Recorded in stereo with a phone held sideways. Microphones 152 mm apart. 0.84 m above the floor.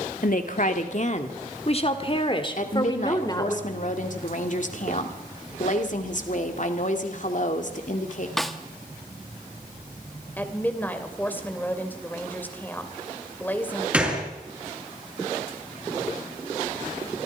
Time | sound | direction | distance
0.2 | a woman speaking | 65° left (ahead or behind) | 1.7 m
2.6 | a woman speaking | 55° left (ahead or behind) | 2 m
8.4 | a snare drum | centre (ahead or behind) | 1.2 m
10.4 | a woman speaking | 10° left (ahead or behind) | 2.5 m
13.9 | a gunshot | 10° right (ahead or behind) | 5 m